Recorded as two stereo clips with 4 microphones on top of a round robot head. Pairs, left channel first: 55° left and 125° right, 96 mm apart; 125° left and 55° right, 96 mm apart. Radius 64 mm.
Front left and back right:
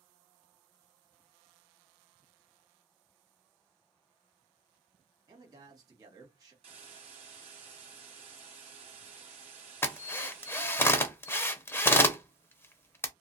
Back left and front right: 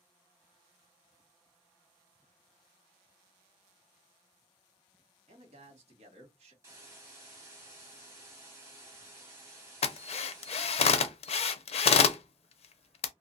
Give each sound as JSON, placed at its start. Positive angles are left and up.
{"t": 5.3, "sound": "a man speaking", "azimuth_deg": -70, "distance_m": 1.2}
{"t": 6.6, "sound": "a hiss", "azimuth_deg": -110, "distance_m": 1.0}
{"t": 9.8, "sound": "a drill", "azimuth_deg": 120, "distance_m": 0.5}